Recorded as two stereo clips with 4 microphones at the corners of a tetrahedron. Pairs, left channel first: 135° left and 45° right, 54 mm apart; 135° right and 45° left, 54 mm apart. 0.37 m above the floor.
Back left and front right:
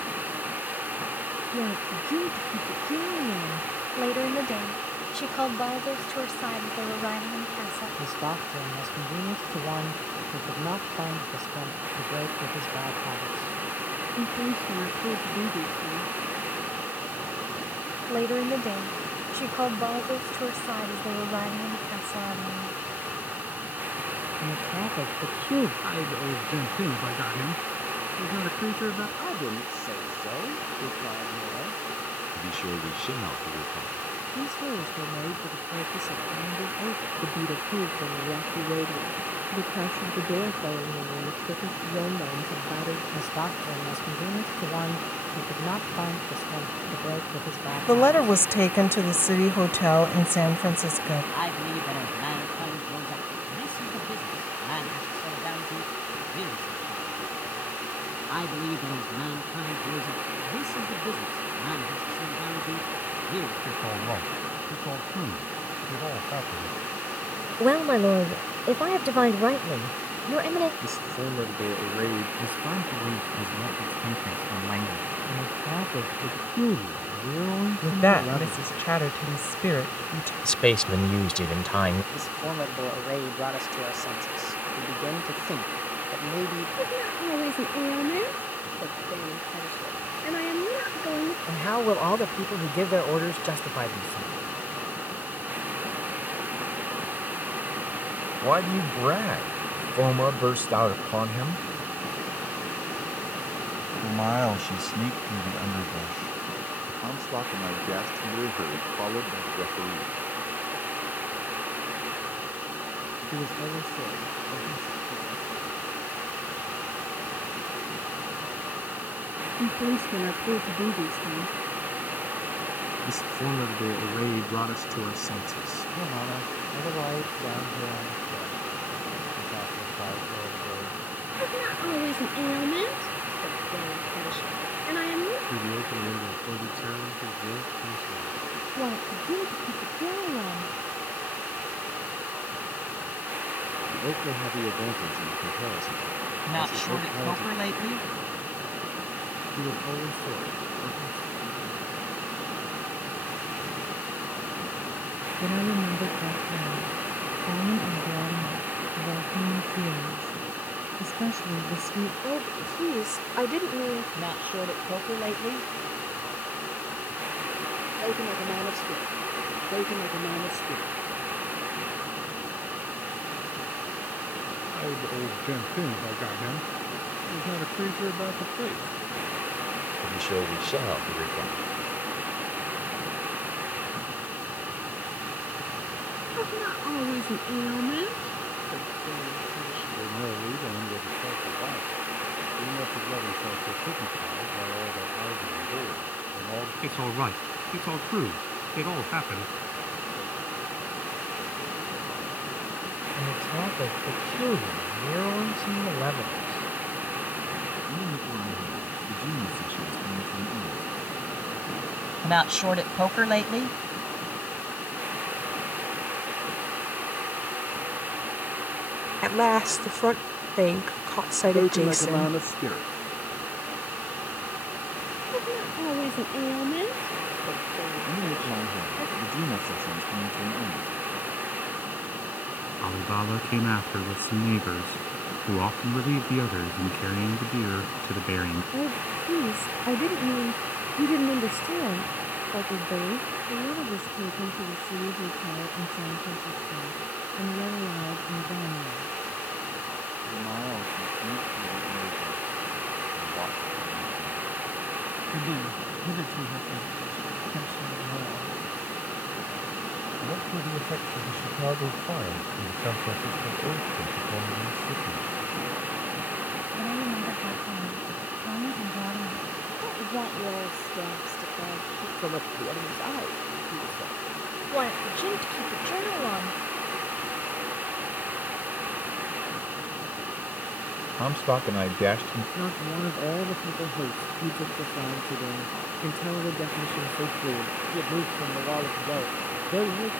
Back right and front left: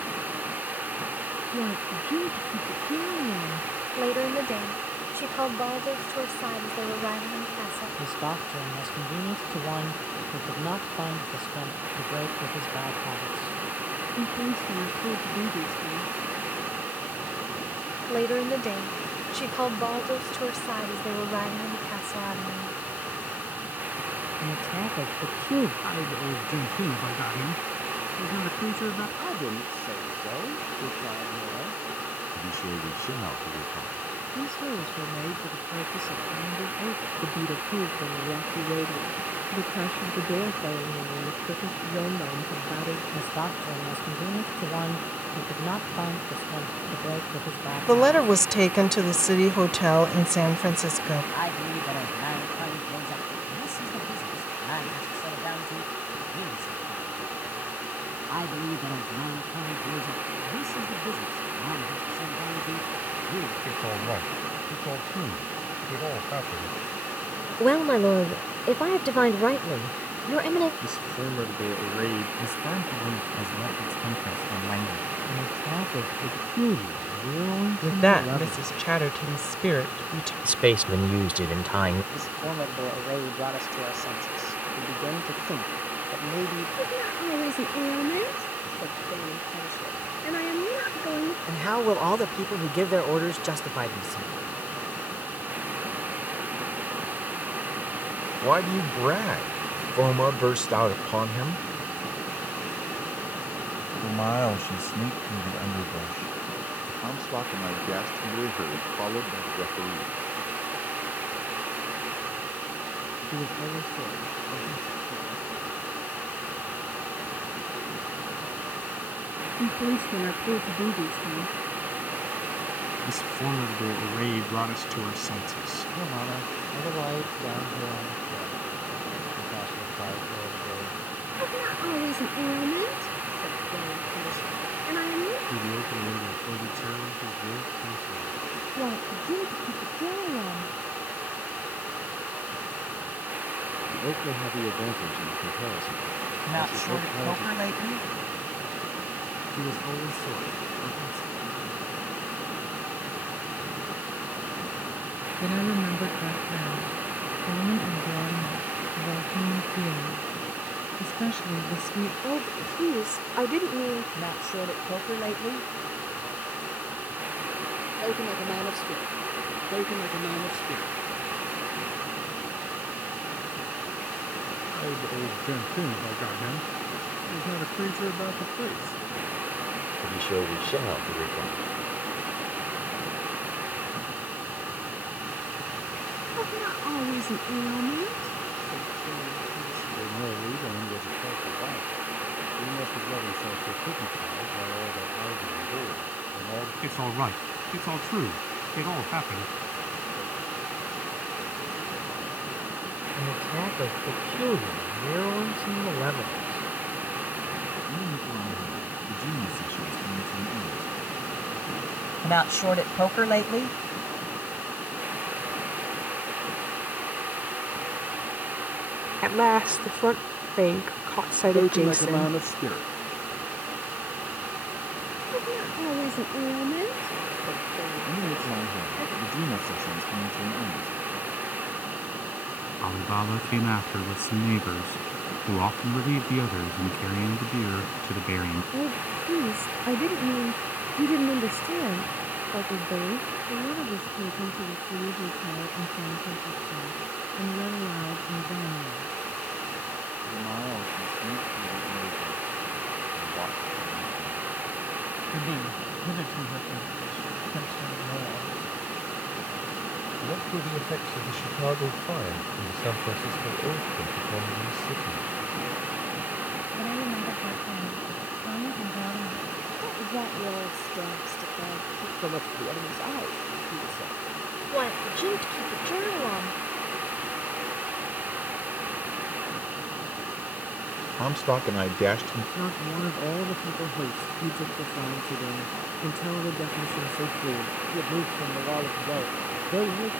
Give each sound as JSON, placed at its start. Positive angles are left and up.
{"t": 1.5, "sound": "a woman speaking", "azimuth_deg": -10}
{"t": 4.0, "sound": "a woman speaking", "azimuth_deg": 60}
{"t": 8.0, "sound": "a man speaking", "azimuth_deg": -35}
{"t": 14.2, "sound": "a woman speaking", "azimuth_deg": 20}
{"t": 18.1, "sound": "a woman speaking", "azimuth_deg": -45}
{"t": 24.4, "sound": "a man speaking", "azimuth_deg": 10}
{"t": 25.8, "sound": "a man speaking", "azimuth_deg": -105}
{"t": 29.2, "sound": "a woman speaking", "azimuth_deg": 95}
{"t": 32.4, "sound": "a man speaking", "azimuth_deg": -125}
{"t": 34.4, "sound": "a woman speaking", "azimuth_deg": 155}
{"t": 37.2, "sound": "a woman speaking", "azimuth_deg": -15}
{"t": 43.1, "sound": "a man speaking", "azimuth_deg": 175}
{"t": 47.9, "sound": "a woman speaking", "azimuth_deg": 145}
{"t": 51.3, "sound": "a man speaking", "azimuth_deg": -165}
{"t": 58.3, "sound": "a man speaking", "azimuth_deg": 40}
{"t": 63.6, "sound": "a man speaking", "azimuth_deg": 145}
{"t": 67.6, "sound": "a woman speaking", "azimuth_deg": -80}
{"t": 70.8, "sound": "a man speaking", "azimuth_deg": -25}
{"t": 72.4, "sound": "a man speaking", "azimuth_deg": -100}
{"t": 75.3, "sound": "a man speaking", "azimuth_deg": 80}
{"t": 77.8, "sound": "a woman speaking", "azimuth_deg": 155}
{"t": 80.4, "sound": "a man speaking", "azimuth_deg": 80}
{"t": 82.1, "sound": "a man speaking", "azimuth_deg": 45}
{"t": 86.8, "sound": "a woman speaking", "azimuth_deg": -170}
{"t": 91.5, "sound": "a man speaking", "azimuth_deg": 120}
{"t": 98.4, "sound": "a man speaking", "azimuth_deg": -15}
{"t": 104.0, "sound": "a man speaking", "azimuth_deg": -125}
{"t": 107.0, "sound": "a man speaking", "azimuth_deg": -30}
{"t": 113.3, "sound": "a man speaking", "azimuth_deg": 160}
{"t": 119.6, "sound": "a woman speaking", "azimuth_deg": -85}
{"t": 123.0, "sound": "a man speaking", "azimuth_deg": 130}
{"t": 126.0, "sound": "a man speaking", "azimuth_deg": 155}
{"t": 131.4, "sound": "a woman speaking", "azimuth_deg": 65}
{"t": 135.5, "sound": "a man speaking", "azimuth_deg": 15}
{"t": 138.8, "sound": "a woman speaking", "azimuth_deg": 0}
{"t": 143.9, "sound": "a man speaking", "azimuth_deg": -70}
{"t": 146.5, "sound": "a man speaking", "azimuth_deg": 60}
{"t": 149.5, "sound": "a man speaking", "azimuth_deg": -100}
{"t": 155.4, "sound": "a woman speaking", "azimuth_deg": -65}
{"t": 162.2, "sound": "a woman speaking", "azimuth_deg": 15}
{"t": 164.2, "sound": "a man speaking", "azimuth_deg": -100}
{"t": 168.0, "sound": "a man speaking", "azimuth_deg": -40}
{"t": 169.7, "sound": "a man speaking", "azimuth_deg": 115}
{"t": 174.7, "sound": "a man speaking", "azimuth_deg": -105}
{"t": 180.0, "sound": "a man speaking", "azimuth_deg": -120}
{"t": 186.4, "sound": "a woman speaking", "azimuth_deg": 15}
{"t": 190.0, "sound": "a man speaking", "azimuth_deg": -115}
{"t": 196.8, "sound": "a man speaking", "azimuth_deg": 15}
{"t": 203.2, "sound": "a man speaking", "azimuth_deg": 80}
{"t": 207.9, "sound": "a man speaking", "azimuth_deg": -95}
{"t": 212.2, "sound": "a man speaking", "azimuth_deg": -120}
{"t": 219.2, "sound": "a woman speaking", "azimuth_deg": 40}
{"t": 221.5, "sound": "a man speaking", "azimuth_deg": -175}
{"t": 225.3, "sound": "a woman speaking", "azimuth_deg": 75}
{"t": 228.1, "sound": "a man speaking", "azimuth_deg": 5}
{"t": 232.8, "sound": "a man speaking", "azimuth_deg": -175}
{"t": 238.7, "sound": "a woman speaking", "azimuth_deg": 90}
{"t": 243.5, "sound": "a woman speaking", "azimuth_deg": 160}
{"t": 250.3, "sound": "a man speaking", "azimuth_deg": 5}
{"t": 255.3, "sound": "a man speaking", "azimuth_deg": -80}
{"t": 260.2, "sound": "a man speaking", "azimuth_deg": -50}
{"t": 266.8, "sound": "a woman speaking", "azimuth_deg": -90}
{"t": 269.8, "sound": "a woman speaking", "azimuth_deg": 30}
{"t": 272.2, "sound": "a woman speaking", "azimuth_deg": 75}
{"t": 274.7, "sound": "a woman speaking", "azimuth_deg": 180}
{"t": 281.2, "sound": "a man speaking", "azimuth_deg": -30}
{"t": 282.6, "sound": "a man speaking", "azimuth_deg": -170}
{"t": 287.9, "sound": "a man speaking", "azimuth_deg": 55}